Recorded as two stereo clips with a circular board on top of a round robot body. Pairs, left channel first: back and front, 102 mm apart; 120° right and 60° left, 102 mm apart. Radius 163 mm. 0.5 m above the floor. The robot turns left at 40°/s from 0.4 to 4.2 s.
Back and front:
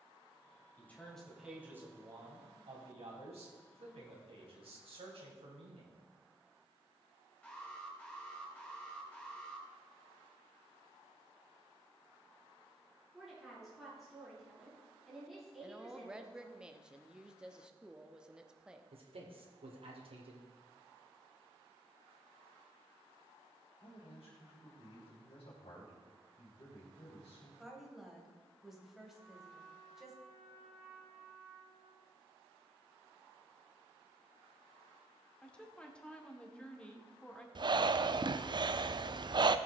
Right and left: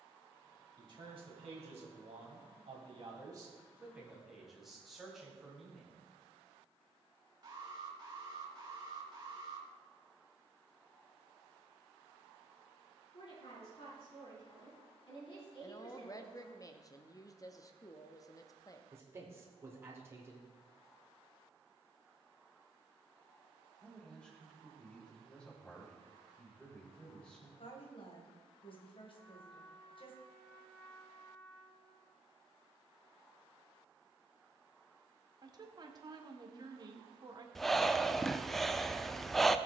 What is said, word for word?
He turned the pages of one, of the others, flipping the pages, searching for meaning. Mordecai was quite the storyteller, and in this game... An old red brick mansion used as a school was in its place. His face was agitated. How in H can you believe that he has a heart? He really is. Carly Ludd was the first visitor. Just... I took my time on the journey, for I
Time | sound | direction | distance
0.8 | a man speaking | 110° left | 4 m
7.4 | an alarm | 105° left | 3.5 m
13.1 | a woman speaking | 80° right | 6.5 m
15.6 | a woman speaking | 80° right | 1.0 m
18.9 | a man speaking | 5° right | 2 m
23.8 | a man speaking | 165° left | 4 m
27.6 | a woman speaking | 90° right | 3 m
29.1 | a trumpet | 40° right | 5.5 m
35.4 | a woman speaking | 100° left | 2 m
37.5 | breathing | 35° right | 0.7 m